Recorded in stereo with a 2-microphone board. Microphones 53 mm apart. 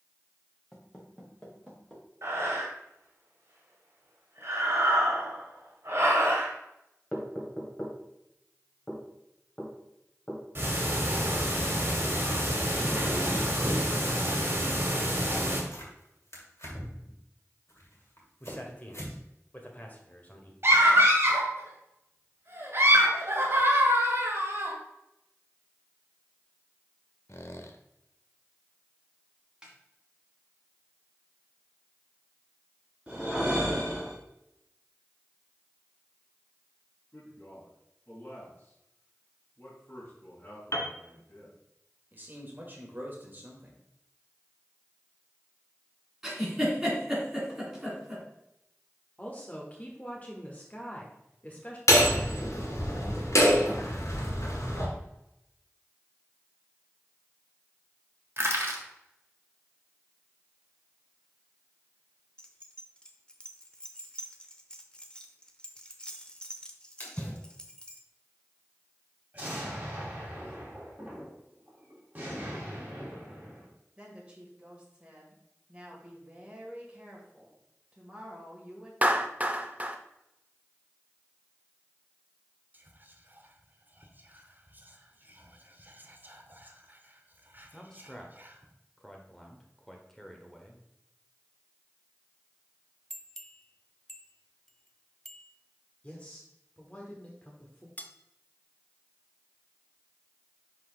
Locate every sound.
0.7 s footsteps: 15° left (ahead or behind), 2.5 m
2.2 s breathing: 60° right (ahead or behind), 1.9 m
7.1 s knocking: 25° left (ahead or behind), 2.5 m
10.6 s ticking: 45° right (ahead or behind), 1.6 m
15.7 s tearing paper: 55° left (ahead or behind), 2.5 m
18.4 s a man speaking: 30° left (ahead or behind), 1.4 m
20.6 s a scream: 55° right (ahead or behind), 1.9 m
27.3 s a squeak: 50° left (ahead or behind), 0.7 m
29.6 s a snare drum: 20° right (ahead or behind), 1.7 m
33.1 s a whoosh: 25° right (ahead or behind), 3 m
37.1 s a man speaking: 25° left (ahead or behind), 2.5 m
40.7 s a piano: 60° left (ahead or behind), 1.1 m
42.1 s a man speaking: 40° right (ahead or behind), 1.3 m
46.2 s a giggle: 5° right (ahead or behind), 3 m
49.2 s a woman speaking: 25° left (ahead or behind), 1.2 m
51.9 s hammering: 70° left (ahead or behind), 2 m
58.4 s crushing: 50° right (ahead or behind), 1.5 m
62.4 s keys jangling: 15° left (ahead or behind), 0.7 m
67.0 s a splash: 30° left (ahead or behind), 3 m
69.3 s an explosion: 30° right (ahead or behind), 3 m
74.0 s a woman speaking: 20° right (ahead or behind), 2 m
79.0 s a clap: 30° right (ahead or behind), 0.6 m
82.7 s whispering: 40° right (ahead or behind), 0.9 m
87.7 s a man speaking: 5° left (ahead or behind), 1.2 m
93.1 s a bell: 5° left (ahead or behind), 0.7 m
96.0 s a man speaking: 20° left (ahead or behind), 1.1 m
98.0 s cutlery clinking: 30° left (ahead or behind), 0.5 m